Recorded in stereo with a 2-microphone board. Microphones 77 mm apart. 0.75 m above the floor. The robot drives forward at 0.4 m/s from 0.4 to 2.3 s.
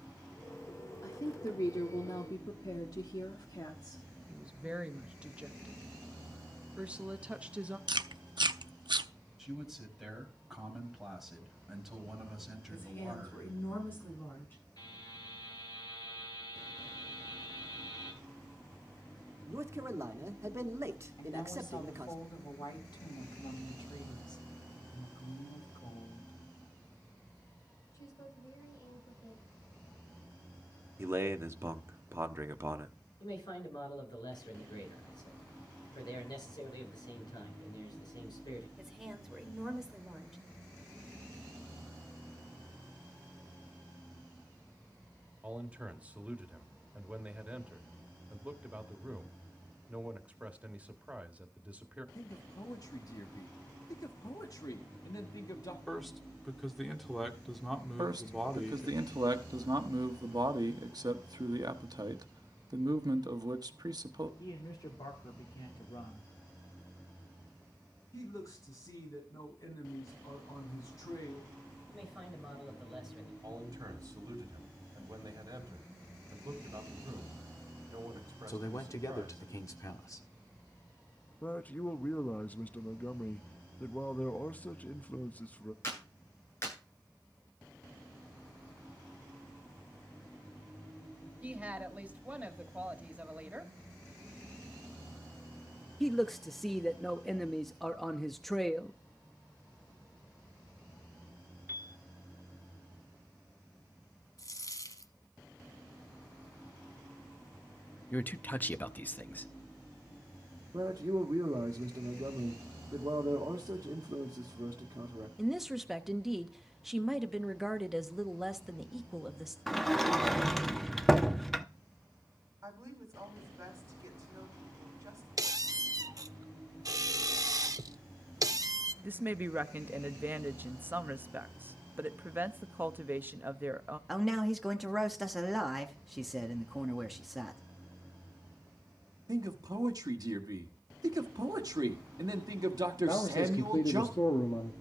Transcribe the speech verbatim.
I think the reader will now be prepared to hear of cats. He was very much dejected. Ursula touched his arm. She would sit there, calm and placid, until one of us entered his the water. His hands were enormously large. North Carolina had been late in accepting the concept. Fold of a white tunic among the trees, and a gleam of gold. She's both weary and pathetic. He lay in his bunk, pondering upon it. You may find a model of the lesser and the greater, I said, for they are necessarily of the same time, and there is the same spirit. His hands were enormously large. All in turn saluted him, and when they had entered and looked about the room, no one expressed any surprise at the disappearance. Think of poetry, dear B. Think of poetry, and then think of first, because the intellect does not move first, the body. Because the intellect does not move the body except through the appetite, the movement of which presupposes. He and Mister Barker began to run. He looks to see that no enemies are on his trail. You may find a model of the lesser. All in turn saluted him, and when they had entered and looked about the room, no one expressed. So they went together to the king's palace. But you will realize, Mister Montgomery, that while there are such influences for... He had at least one of the qualities of a leader. He looks to see that no enemies are on his trail. You're too touchy about these things. But you will realize, Mister Montgomery, that while there are such influences for us to counteract... In this respect, indeed, she might have been regarded as little less than the equal of this... I believe it's always best to get to know people just... This may be reckoned an advantage in some respects, but it prevents the cultivation of their own... Oh, now he's going to roast us alive, she said in the corner where she sat. Think of poetry, dear B. Think of poetry, and then think of Doctor Samuel Johnson.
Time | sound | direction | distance
1.0 | a woman speaking | 45° left (ahead or behind) | 1.5 m
4.3 | a woman speaking | 15° right (ahead or behind) | 1.1 m
7.9 | chewing | 75° right (ahead or behind) | 0.6 m
9.4 | a man speaking | 5° right (ahead or behind) | 4 m
12.7 | a woman speaking | 25° left (ahead or behind) | 7.5 m
14.8 | a buzzer | 60° left (ahead or behind) | 9 m
19.4 | a man speaking | 40° right (ahead or behind) | 1.2 m
21.2 | a woman speaking | 70° left (ahead or behind) | 4 m
27.9 | a woman speaking | 45° left (ahead or behind) | 5.5 m
31.0 | a man speaking | 35° right (ahead or behind) | 1.0 m
33.2 | a man speaking | 65° left (ahead or behind) | 8 m
38.8 | a woman speaking | 5° right (ahead or behind) | 3 m
45.4 | a man speaking | 20° right (ahead or behind) | 1.5 m
52.1 | a man speaking | 50° left (ahead or behind) | 1.4 m
55.9 | a man speaking | centre (ahead or behind) | 2 m
58.0 | a man speaking | 60° right (ahead or behind) | 1.1 m
64.4 | a man speaking | 65° left (ahead or behind) | 2.5 m
68.1 | a man speaking | 45° left (ahead or behind) | 7 m
71.9 | a man speaking | 5° right (ahead or behind) | 4.5 m
73.4 | a man speaking | 45° right (ahead or behind) | 3 m
78.5 | a man speaking | 45° left (ahead or behind) | 1.5 m
81.4 | a man speaking | 20° left (ahead or behind) | 0.7 m
85.8 | a clap | 35° left (ahead or behind) | 9 m
91.4 | a woman speaking | 20° right (ahead or behind) | 1.6 m
96.0 | a man speaking | 5° left (ahead or behind) | 0.6 m
101.7 | a piano | 30° right (ahead or behind) | 1.0 m
104.4 | a dropped coin | 50° left (ahead or behind) | 1.0 m
108.1 | a man speaking | 25° left (ahead or behind) | 0.6 m
110.7 | a man speaking | 45° right (ahead or behind) | 1.3 m
115.4 | a woman speaking | 5° right (ahead or behind) | 1.0 m
119.7 | a sliding door | centre (ahead or behind) | 0.6 m
122.6 | a woman speaking | 40° right (ahead or behind) | 5 m
125.4 | a squeak | 50° right (ahead or behind) | 0.5 m
129.0 | a woman speaking | 25° right (ahead or behind) | 0.5 m
134.1 | a man speaking | centre (ahead or behind) | 0.9 m
139.3 | a man speaking | 55° right (ahead or behind) | 1.4 m
143.1 | a man speaking | 55° left (ahead or behind) | 1.2 m